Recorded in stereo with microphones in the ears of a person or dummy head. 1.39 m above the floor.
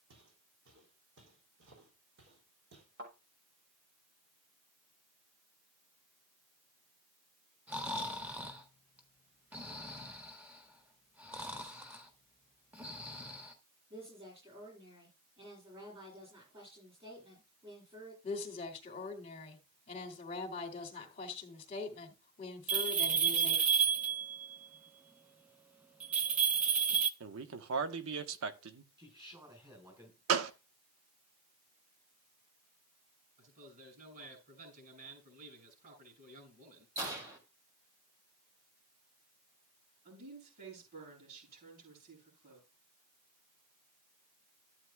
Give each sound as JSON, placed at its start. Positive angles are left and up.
{"t": 0.1, "sound": "footsteps", "side_deg": -75, "distance_m": 4.5}
{"t": 3.0, "sound": "a thud", "side_deg": -55, "distance_m": 7.0}
{"t": 7.7, "sound": "snoring", "side_deg": -10, "distance_m": 1.2}
{"t": 13.9, "sound": "a woman speaking", "side_deg": -25, "distance_m": 9.5}
{"t": 18.2, "sound": "a woman speaking", "side_deg": 35, "distance_m": 2.5}
{"t": 22.7, "sound": "a bell", "side_deg": -5, "distance_m": 0.6}
{"t": 27.2, "sound": "a man speaking", "side_deg": -75, "distance_m": 1.0}
{"t": 29.0, "sound": "a man speaking", "side_deg": -20, "distance_m": 4.0}
{"t": 30.3, "sound": "a gunshot", "side_deg": -75, "distance_m": 0.8}
{"t": 33.4, "sound": "a man speaking", "side_deg": -45, "distance_m": 7.0}
{"t": 37.0, "sound": "a gunshot", "side_deg": -20, "distance_m": 2.5}
{"t": 40.0, "sound": "a woman speaking", "side_deg": -55, "distance_m": 7.5}